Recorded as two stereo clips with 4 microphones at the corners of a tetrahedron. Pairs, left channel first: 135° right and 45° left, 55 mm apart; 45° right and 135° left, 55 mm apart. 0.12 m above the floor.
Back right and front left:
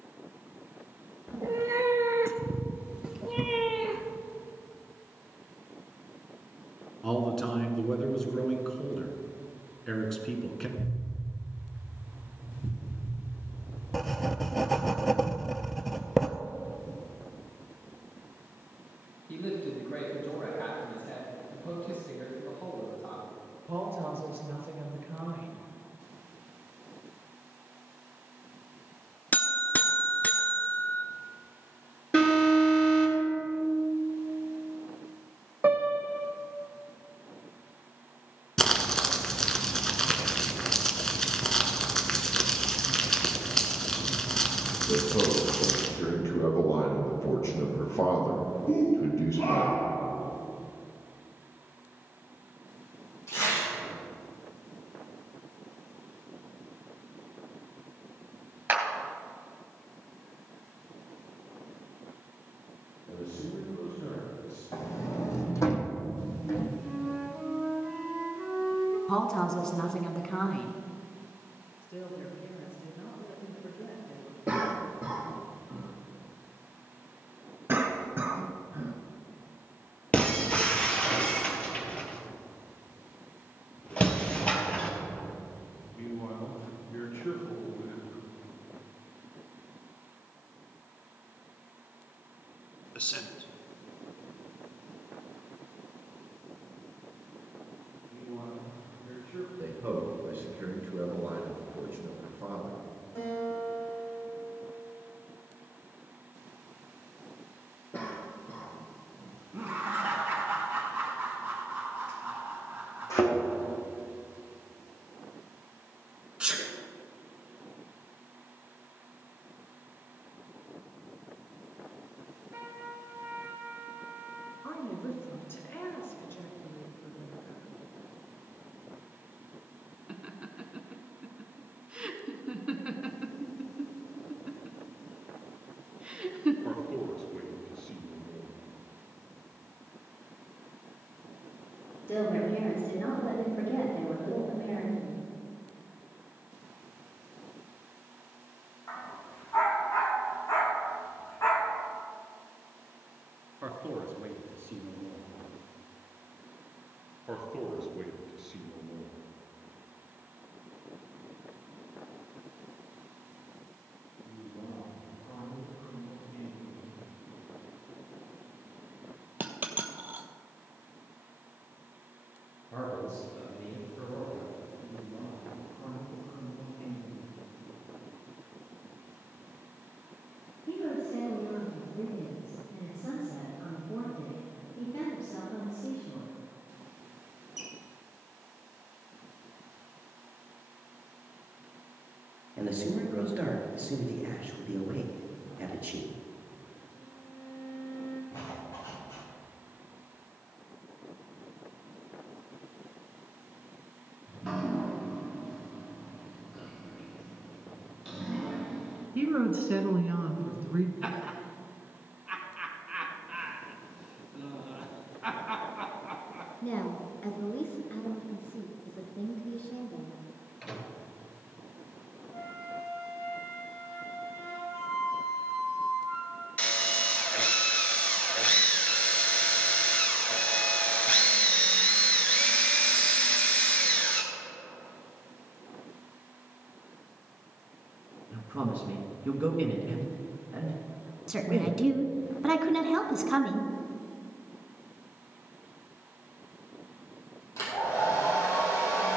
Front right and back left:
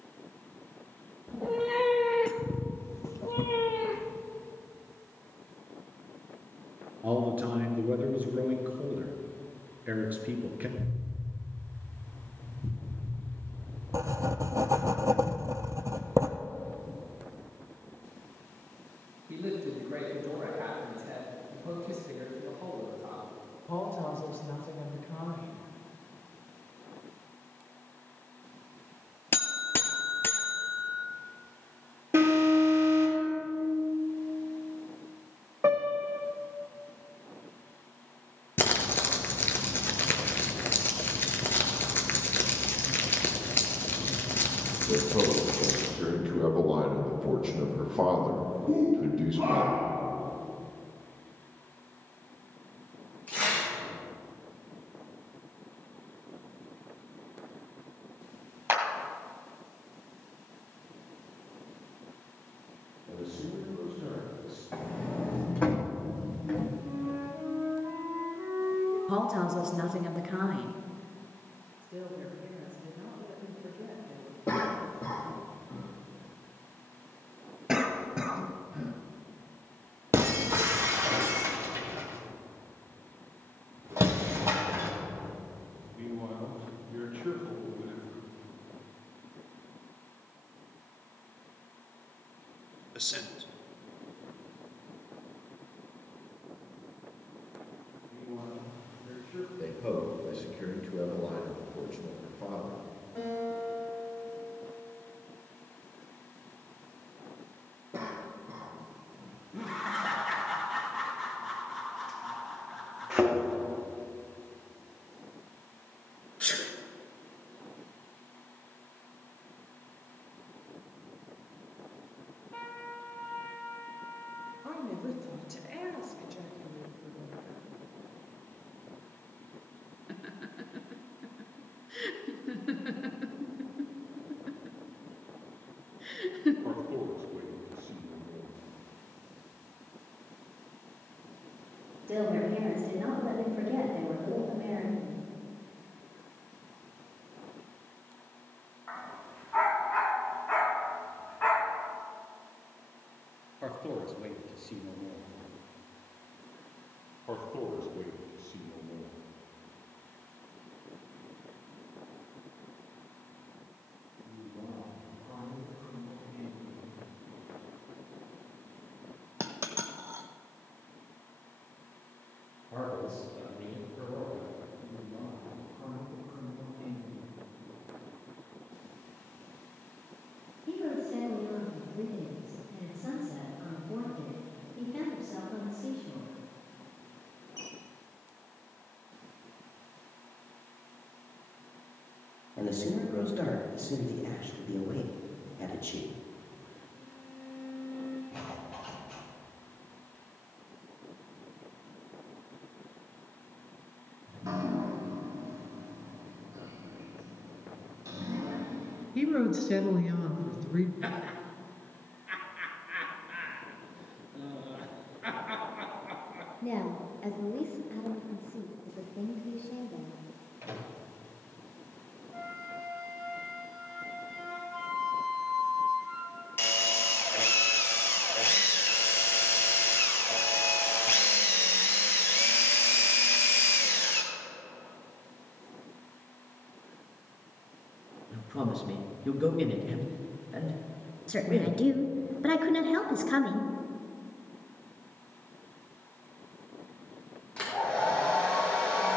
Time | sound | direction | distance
1.3 | a cat meowing | 70° left | 1.1 m
7.0 | a man speaking | 150° left | 1.5 m
10.8 | an explosion | 115° right | 2.5 m
13.9 | writing | 140° left | 0.6 m
19.3 | a man speaking | 170° left | 4.5 m
23.7 | a woman speaking | 5° right | 3 m
29.3 | a buzzer | 85° right | 0.7 m
32.1 | an alarm | 150° left | 3.5 m
35.6 | a piano | 100° left | 1.2 m
38.6 | crumpling | 60° right | 1.1 m
44.9 | a man speaking | 150° right | 2.5 m
48.7 | a shout | 175° right | 2.5 m
53.3 | tearing paper | 105° right | 5 m
58.7 | a clap | 95° left | 2.0 m
63.1 | a man speaking | 135° right | 3.5 m
64.7 | a sliding door | 110° right | 1.6 m
66.8 | a flute | 130° left | 3 m
69.1 | a woman speaking | straight behind | 1.1 m
71.8 | a woman speaking | 175° right | 3.5 m
74.5 | a cough | 20° right | 3 m
77.7 | a cough | 60° left | 2 m
80.1 | breaking glass | 160° left | 2.0 m
86.0 | a man speaking | 165° right | 3 m
93.0 | a man speaking | 120° right | 1.1 m
98.1 | a man speaking | 125° right | 5 m
99.6 | a man speaking | 15° left | 2.5 m
103.2 | a guitar | 95° right | 4.5 m
107.9 | a cough | 175° left | 3.5 m
109.5 | laughter | 30° left | 1.6 m
113.1 | a thud | 145° right | 3.5 m
116.4 | a sneeze | 10° right | 1.9 m
122.5 | a trumpet | 5° left | 1.8 m
124.6 | a woman speaking | 140° right | 2.0 m
130.1 | laughter | 30° left | 1.0 m
136.6 | a man speaking | 150° left | 2 m
142.1 | a woman speaking | 170° right | 5 m
148.9 | a dog barking | 110° right | 3 m
153.6 | a man speaking | 35° left | 1.6 m
157.3 | a man speaking | 35° right | 1.9 m
164.2 | a man speaking | 130° right | 5 m
169.4 | a dropped coin | 100° left | 0.9 m
172.7 | a man speaking | 105° right | 2.5 m
174.8 | a man speaking | 90° right | 3.5 m
180.7 | a woman speaking | 120° right | 3 m
187.6 | a squeak | 40° right | 3.5 m
192.6 | a man speaking | 10° right | 2.5 m
197.0 | a violin | 120° right | 5 m
198.3 | a zipper | 120° right | 5 m
204.3 | dripping | 140° left | 3 m
209.2 | a woman speaking | 25° left | 1.2 m
211.0 | laughter | 95° left | 1.6 m
216.6 | a woman speaking | 90° right | 1.6 m
220.6 | a microwave | 140° left | 2.5 m
222.3 | a flute | 135° right | 4 m
226.6 | a drill | 80° right | 1.2 m
238.3 | a man speaking | 55° left | 1.5 m
241.3 | a woman speaking | 20° right | 1.1 m
247.6 | a hair dryer | 115° right | 3.5 m